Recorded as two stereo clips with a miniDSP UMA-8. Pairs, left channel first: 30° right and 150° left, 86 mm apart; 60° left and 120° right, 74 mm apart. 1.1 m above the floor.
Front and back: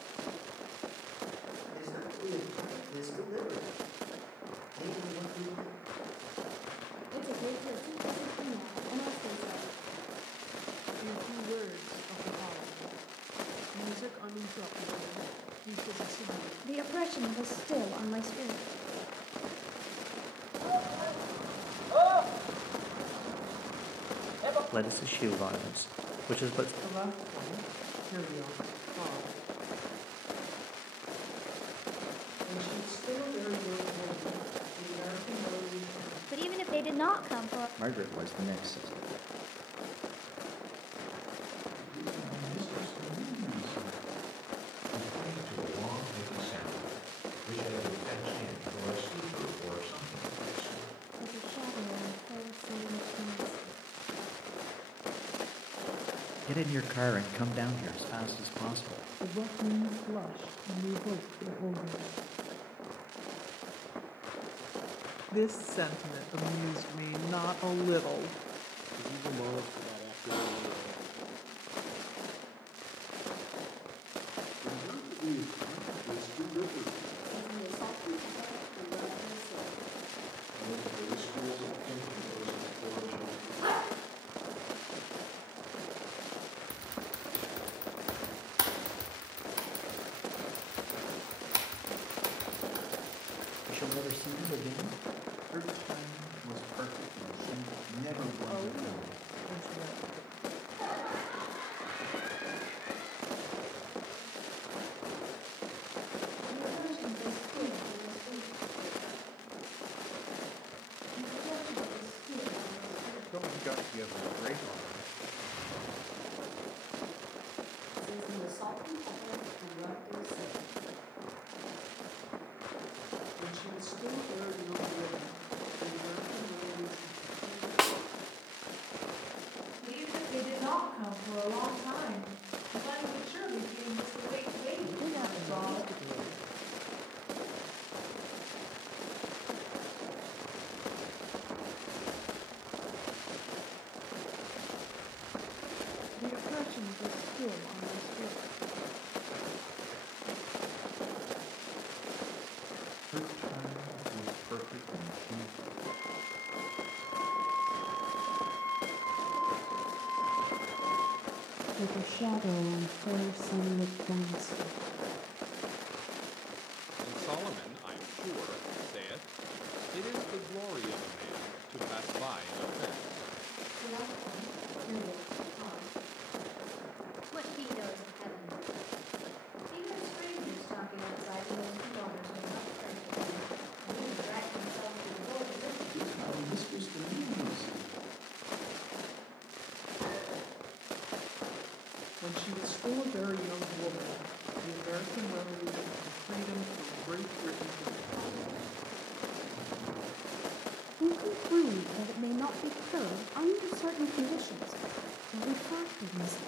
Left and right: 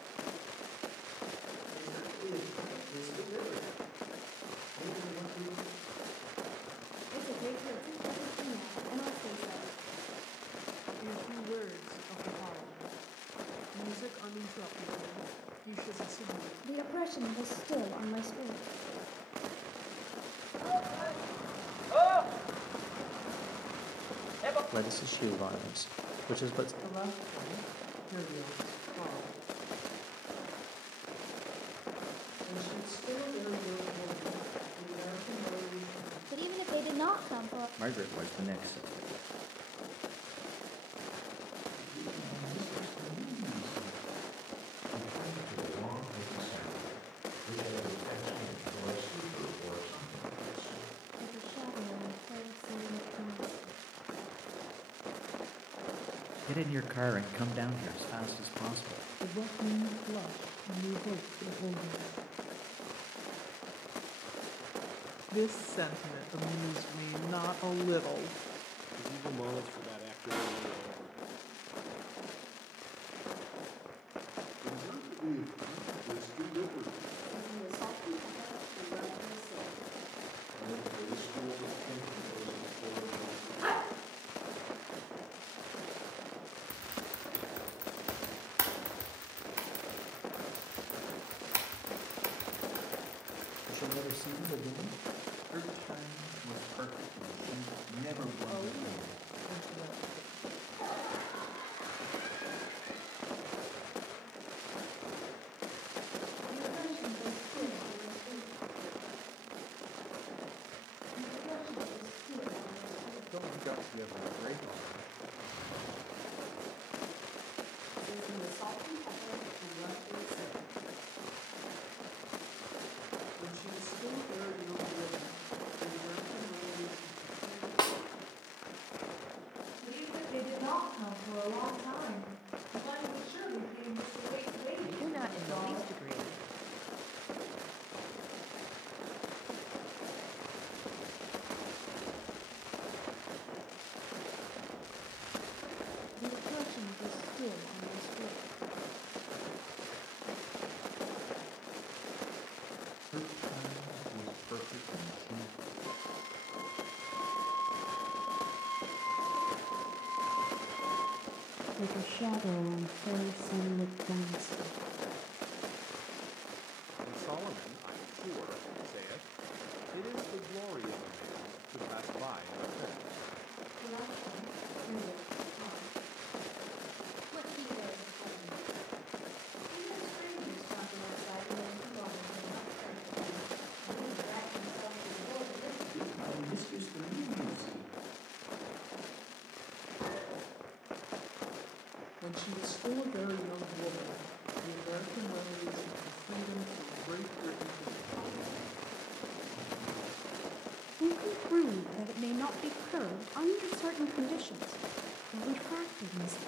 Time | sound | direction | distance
1.7 | a man speaking | 105° left | 4.5 m
7.1 | a woman speaking | 125° left | 1.7 m
11.0 | a woman speaking | 110° left | 1.2 m
16.6 | a woman speaking | 50° left | 1.3 m
20.6 | a shout | 140° left | 1.2 m
24.7 | a man speaking | 35° left | 0.8 m
26.8 | a woman speaking | 90° left | 2 m
32.5 | a woman speaking | 45° left | 4 m
36.3 | a woman speaking | 105° right | 0.6 m
37.8 | a man speaking | straight behind | 1.0 m
41.8 | a man speaking | 75° left | 6 m
44.9 | a man speaking | 50° left | 5 m
51.2 | a woman speaking | 150° right | 1.0 m
56.5 | a man speaking | 80° right | 0.7 m
59.2 | a woman speaking | 80° left | 0.9 m
65.3 | a woman speaking | 20° left | 0.6 m
69.0 | a man speaking | 155° left | 0.7 m
70.3 | a gunshot | 30° right | 1.6 m
74.6 | a man speaking | 65° right | 2.5 m
77.2 | a woman speaking | 40° right | 2 m
80.5 | a man speaking | 75° left | 9 m
83.6 | a dog barking | 165° left | 3 m
86.7 | typing on a keyboard | 175° right | 1.5 m
93.7 | a man speaking | 75° left | 1.6 m
95.5 | a man speaking | 170° right | 2.5 m
98.5 | a woman speaking | 30° left | 1.3 m
100.5 | laughter | 60° left | 3.5 m
106.4 | a woman speaking | 165° left | 4 m
111.1 | a woman speaking | 55° left | 8 m
113.3 | a man speaking | 100° right | 1.0 m
115.2 | a whoosh | 50° left | 5 m
118.0 | a woman speaking | 125° left | 4 m
123.4 | a woman speaking | 175° right | 2 m
127.8 | a snare drum | 60° left | 1.3 m
129.8 | a woman speaking | 70° left | 8.5 m
134.8 | a man speaking | 160° left | 0.9 m
140.3 | footsteps | 65° left | 8.5 m
146.2 | a woman speaking | 45° left | 1.0 m
153.1 | a man speaking | 95° left | 0.8 m
155.8 | a flute | 35° left | 6.5 m
161.8 | a woman speaking | 10° left | 0.8 m
167.0 | a man speaking | 130° right | 0.7 m
173.8 | a woman speaking | 80° left | 7 m
177.3 | a woman speaking | 105° right | 2.5 m
179.7 | a woman speaking | 35° left | 6 m
185.8 | a man speaking | 115° left | 2.5 m
190.0 | a gunshot | 80° left | 4.5 m
192.2 | a woman speaking | 75° left | 1.9 m
197.9 | a drawer | 145° left | 5 m
201.0 | a woman speaking | 160° left | 0.8 m